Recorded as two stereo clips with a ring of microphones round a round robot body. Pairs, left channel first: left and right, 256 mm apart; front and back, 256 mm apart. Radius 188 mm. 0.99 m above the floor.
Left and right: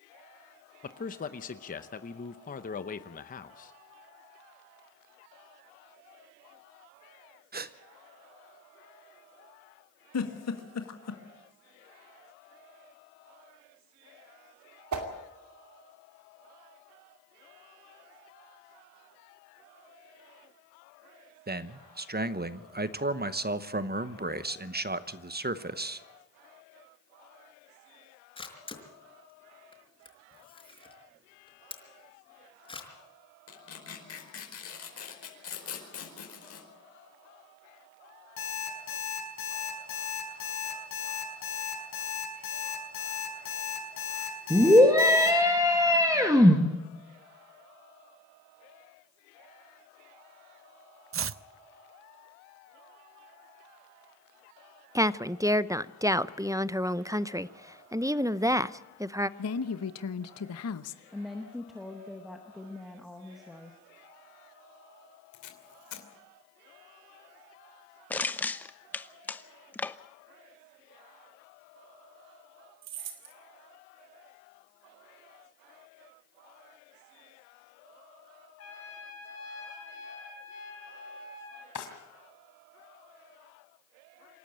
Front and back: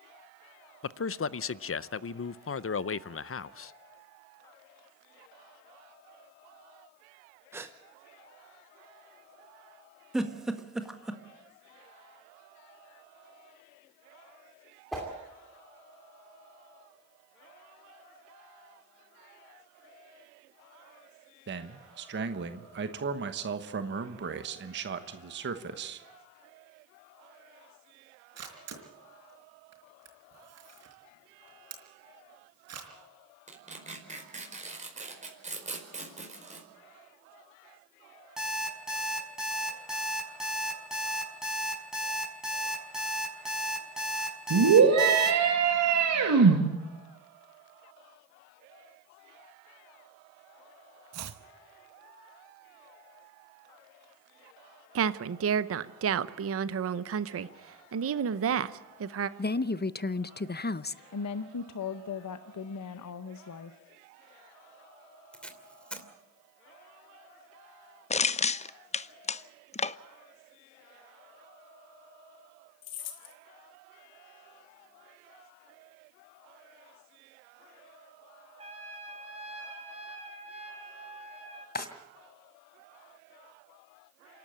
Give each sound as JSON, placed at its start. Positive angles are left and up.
{"t": 0.8, "sound": "a man speaking", "azimuth_deg": 30, "distance_m": 0.7}
{"t": 7.5, "sound": "a gasp", "azimuth_deg": -105, "distance_m": 0.9}
{"t": 10.1, "sound": "a giggle", "azimuth_deg": 90, "distance_m": 1.9}
{"t": 14.9, "sound": "a whoosh", "azimuth_deg": -90, "distance_m": 2.5}
{"t": 21.5, "sound": "a man speaking", "azimuth_deg": -140, "distance_m": 1.1}
{"t": 28.4, "sound": "a camera shutter", "azimuth_deg": 160, "distance_m": 5.0}
{"t": 33.5, "sound": "tearing paper", "azimuth_deg": 115, "distance_m": 5.0}
{"t": 38.4, "sound": "an alarm clock", "azimuth_deg": 90, "distance_m": 5.5}
{"t": 44.5, "sound": "a scream", "azimuth_deg": -165, "distance_m": 2.0}
{"t": 51.1, "sound": "chopping", "azimuth_deg": -135, "distance_m": 0.6}
{"t": 55.0, "sound": "a woman speaking", "azimuth_deg": -165, "distance_m": 0.8}
{"t": 59.4, "sound": "a woman speaking", "azimuth_deg": 55, "distance_m": 0.7}
{"t": 61.1, "sound": "a woman speaking", "azimuth_deg": 0, "distance_m": 0.7}
{"t": 65.3, "sound": "tape being pulled", "azimuth_deg": 85, "distance_m": 2.5}
{"t": 68.1, "sound": "crushing", "azimuth_deg": 15, "distance_m": 0.5}
{"t": 72.8, "sound": "keys jangling", "azimuth_deg": -45, "distance_m": 0.9}
{"t": 78.6, "sound": "a trumpet", "azimuth_deg": 115, "distance_m": 4.5}
{"t": 81.8, "sound": "a drawer", "azimuth_deg": 50, "distance_m": 2.0}